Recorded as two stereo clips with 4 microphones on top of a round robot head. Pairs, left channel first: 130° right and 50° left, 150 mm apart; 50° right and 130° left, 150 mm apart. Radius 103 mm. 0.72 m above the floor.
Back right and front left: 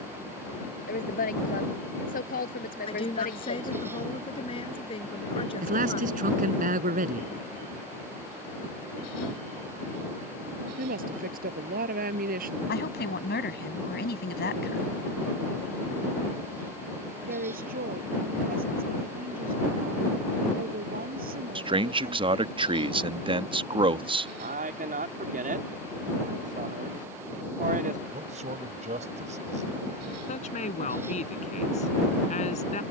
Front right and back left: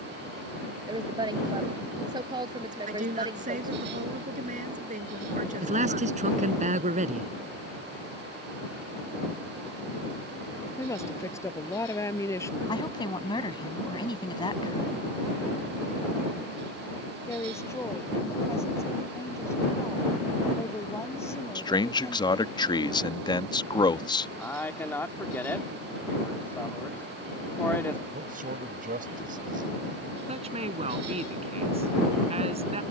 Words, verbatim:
There is the budding club, so called from its members. I do not say that the whole of the demands of England are just. At last his trunk and bag were ready. They must have fixed up a lot of ammunition. I hope they won't murder him or anything of that kind. There is joy in the presence of the angels of God over one sinner. Strange exotic trees and dense growths. I cannot forget it. For it is. What sort of justice is it? Such may well be the case, as that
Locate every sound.
0.9 s a woman speaking: 165° right
2.9 s a woman speaking: 170° left
5.6 s a man speaking: 90° left
10.8 s a woman speaking: 20° left
12.7 s a woman speaking: 115° right
17.3 s a woman speaking: 25° left
21.6 s a man speaking: 5° left
24.4 s a man speaking: 25° left
28.1 s a man speaking: 95° left
30.3 s a woman speaking: 175° right